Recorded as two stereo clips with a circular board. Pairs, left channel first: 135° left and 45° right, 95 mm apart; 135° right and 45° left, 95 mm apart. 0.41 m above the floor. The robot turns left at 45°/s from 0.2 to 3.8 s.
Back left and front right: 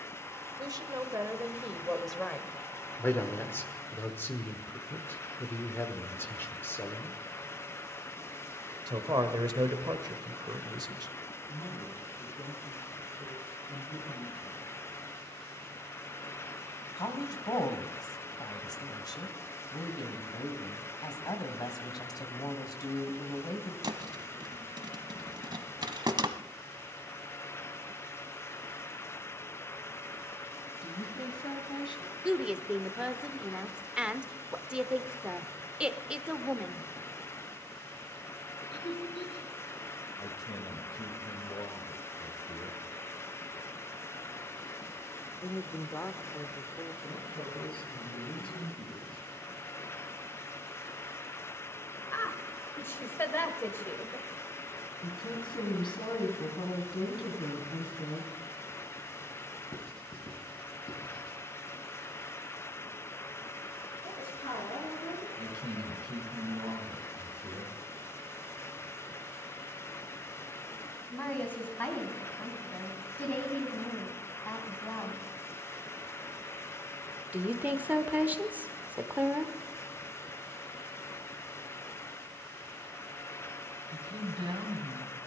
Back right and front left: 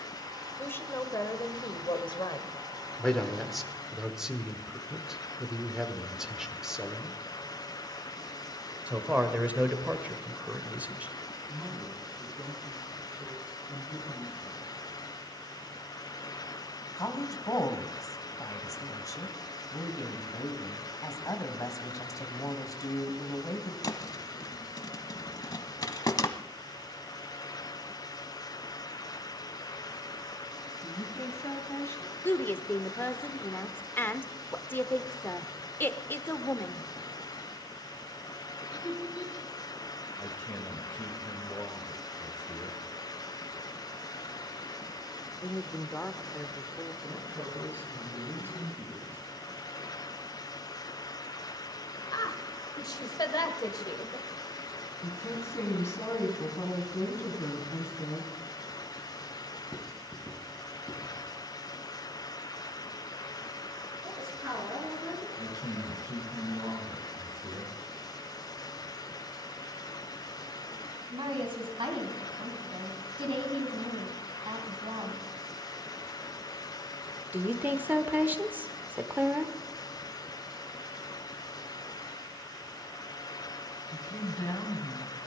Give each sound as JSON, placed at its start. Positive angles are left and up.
{"t": 0.6, "sound": "a woman speaking", "azimuth_deg": -70, "distance_m": 1.4}
{"t": 3.0, "sound": "a man speaking", "azimuth_deg": 160, "distance_m": 1.3}
{"t": 8.9, "sound": "a man speaking", "azimuth_deg": -25, "distance_m": 1.2}
{"t": 11.5, "sound": "a man speaking", "azimuth_deg": 125, "distance_m": 3.5}
{"t": 17.0, "sound": "a woman speaking", "azimuth_deg": 175, "distance_m": 1.9}
{"t": 23.8, "sound": "a thud", "azimuth_deg": -85, "distance_m": 0.9}
{"t": 30.8, "sound": "a woman speaking", "azimuth_deg": 165, "distance_m": 2.5}
{"t": 32.2, "sound": "a woman speaking", "azimuth_deg": -105, "distance_m": 0.8}
{"t": 38.7, "sound": "laughter", "azimuth_deg": 125, "distance_m": 7.0}
{"t": 40.2, "sound": "a man speaking", "azimuth_deg": 160, "distance_m": 1.5}
{"t": 45.4, "sound": "a woman speaking", "azimuth_deg": 170, "distance_m": 0.8}
{"t": 47.0, "sound": "a man speaking", "azimuth_deg": 115, "distance_m": 6.5}
{"t": 52.1, "sound": "a woman speaking", "azimuth_deg": -165, "distance_m": 1.9}
{"t": 55.0, "sound": "a woman speaking", "azimuth_deg": 165, "distance_m": 4.0}
{"t": 59.7, "sound": "writing", "azimuth_deg": 140, "distance_m": 2.0}
{"t": 64.0, "sound": "a woman speaking", "azimuth_deg": 105, "distance_m": 6.5}
{"t": 65.4, "sound": "a man speaking", "azimuth_deg": -10, "distance_m": 4.0}
{"t": 71.1, "sound": "a woman speaking", "azimuth_deg": 65, "distance_m": 3.5}
{"t": 77.3, "sound": "a woman speaking", "azimuth_deg": 0, "distance_m": 1.0}
{"t": 83.9, "sound": "a woman speaking", "azimuth_deg": -70, "distance_m": 3.0}